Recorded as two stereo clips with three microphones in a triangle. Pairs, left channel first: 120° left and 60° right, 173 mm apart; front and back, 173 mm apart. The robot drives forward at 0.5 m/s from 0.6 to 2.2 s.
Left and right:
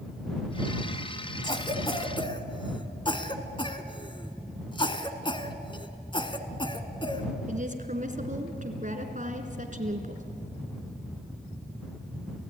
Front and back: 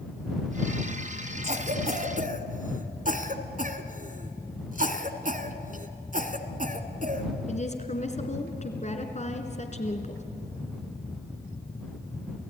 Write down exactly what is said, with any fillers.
It is permissible to gratify such an impulse.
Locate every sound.
1.4 s a cough: 170° left, 1.3 m; by 7.3 s 175° left, 1.6 m
7.5 s a woman speaking: 35° right, 2.5 m